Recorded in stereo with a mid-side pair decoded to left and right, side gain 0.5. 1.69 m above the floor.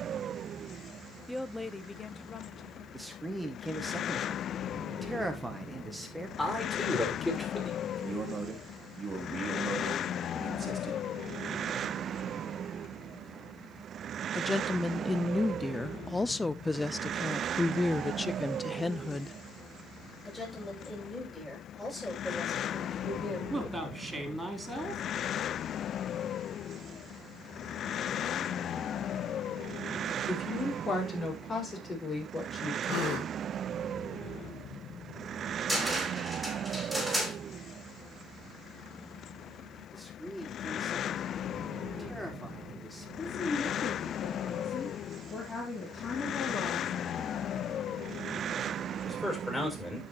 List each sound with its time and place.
1.3 s a woman speaking: 5° right, 1.1 m; by 2.8 s 55° left, 1.8 m
2.9 s a man speaking: 15° right, 2.0 m
6.4 s a man speaking: 15° left, 5.5 m
8.0 s a man speaking: 35° right, 2.5 m
14.3 s a woman speaking: 15° left, 0.7 m
20.2 s a woman speaking: 10° left, 9.5 m
23.5 s a man speaking: 20° right, 4 m
30.3 s a woman speaking: 30° left, 5.5 m
32.8 s a gasp: 65° left, 2 m
35.7 s a cupboard door: 5° right, 5 m
39.9 s a man speaking: straight ahead, 5 m
43.2 s a woman speaking: 35° left, 4 m
49.1 s a man speaking: straight ahead, 7 m